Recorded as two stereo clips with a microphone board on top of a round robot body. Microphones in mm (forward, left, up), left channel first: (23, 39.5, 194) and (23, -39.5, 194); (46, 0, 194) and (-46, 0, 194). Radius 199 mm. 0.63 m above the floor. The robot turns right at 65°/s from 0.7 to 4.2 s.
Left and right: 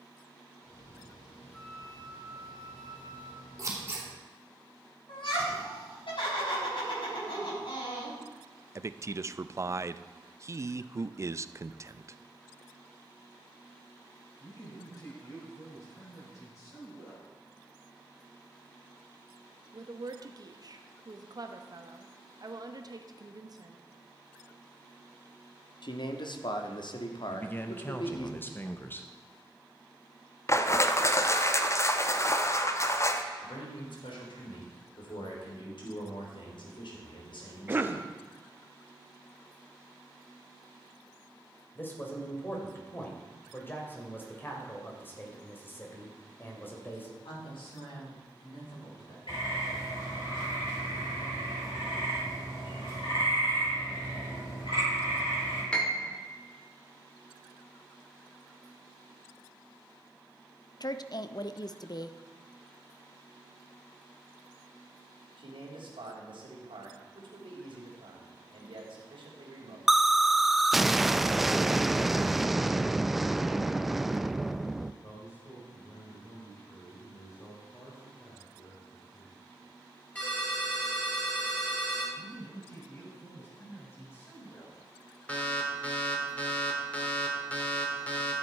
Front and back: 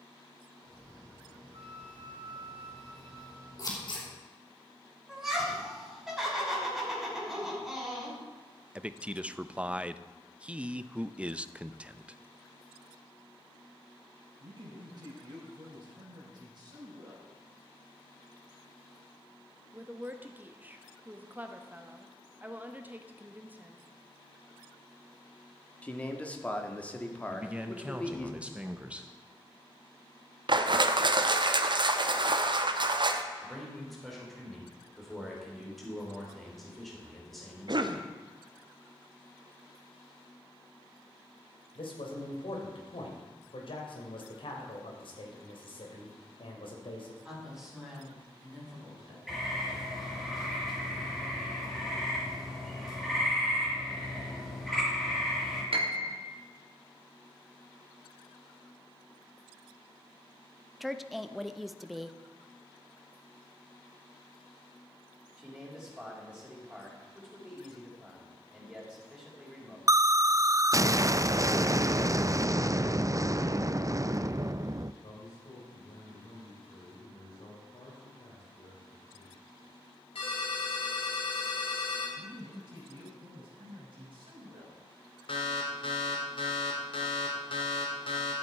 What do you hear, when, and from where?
1.5 s a flute: 175° left, 2.5 m; by 3.5 s 60° right, 2.5 m
3.6 s scissors: 45° right, 3.5 m; by 4.1 s 15° right, 3.5 m
5.1 s laughter: 95° left, 6 m
8.8 s a man speaking: 110° right, 0.6 m
14.4 s a man speaking: 140° left, 4.5 m
19.7 s a woman speaking: 110° right, 1.3 m
25.8 s a man speaking: 75° left, 1.5 m
27.3 s a man speaking: 115° left, 1.1 m
30.5 s crushing: 145° left, 0.7 m
33.4 s a man speaking: 90° left, 3.5 m
37.7 s a cough: 150° right, 1.1 m
41.8 s a man speaking: 25° left, 3 m
47.2 s a woman speaking: 95° left, 5.5 m
49.3 s a bird: 85° left, 6 m
55.7 s a piano: 165° left, 2 m
60.8 s a woman speaking: 90° left, 0.8 m
65.4 s a man speaking: 105° right, 3 m
69.9 s an explosion: 175° right, 0.6 m
75.0 s a man speaking: 40° left, 4 m
80.2 s a ringtone: 20° left, 5.5 m
82.2 s a man speaking: 150° left, 6 m
85.3 s an alarm: 15° left, 2.5 m